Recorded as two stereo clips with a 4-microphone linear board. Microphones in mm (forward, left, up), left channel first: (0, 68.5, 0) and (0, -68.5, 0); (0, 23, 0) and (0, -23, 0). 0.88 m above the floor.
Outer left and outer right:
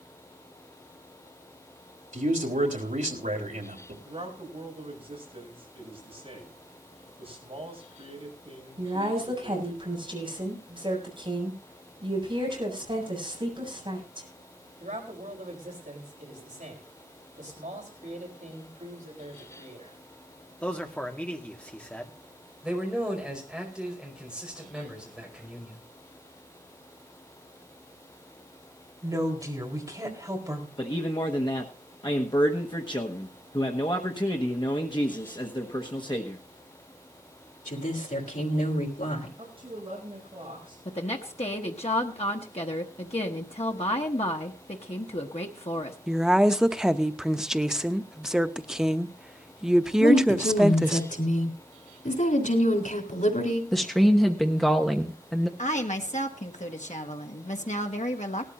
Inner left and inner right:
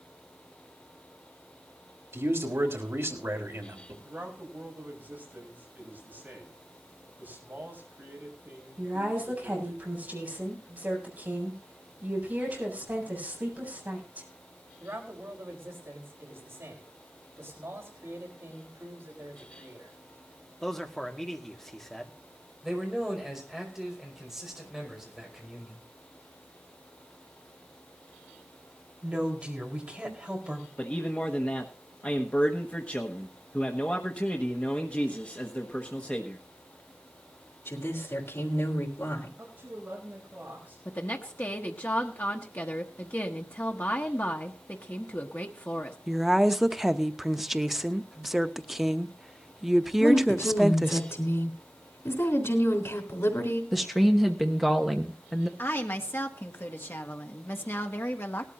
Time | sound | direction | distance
2.1 | a man speaking | 75° right (ahead or behind) | 3.5 m
4.0 | a man speaking | 45° right (ahead or behind) | 6.5 m
8.8 | a woman speaking | 40° right (ahead or behind) | 7.5 m
14.8 | a man speaking | 70° right (ahead or behind) | 4 m
20.6 | a man speaking | 10° left (ahead or behind) | 1.7 m
22.6 | a man speaking | 5° right (ahead or behind) | 5 m
29.0 | a woman speaking | 25° right (ahead or behind) | 4 m
30.8 | a man speaking | 35° left (ahead or behind) | 1.1 m
37.6 | a woman speaking | 70° left (ahead or behind) | 3.5 m
39.4 | a woman speaking | 45° right (ahead or behind) | 5.5 m
40.9 | a woman speaking | 50° left (ahead or behind) | 1.1 m
46.1 | a woman speaking | 5° right (ahead or behind) | 0.7 m
50.0 | a woman speaking | 70° left (ahead or behind) | 3.5 m
53.7 | a woman speaking | centre (ahead or behind) | 1.0 m
55.6 | a woman speaking | 60° left (ahead or behind) | 1.4 m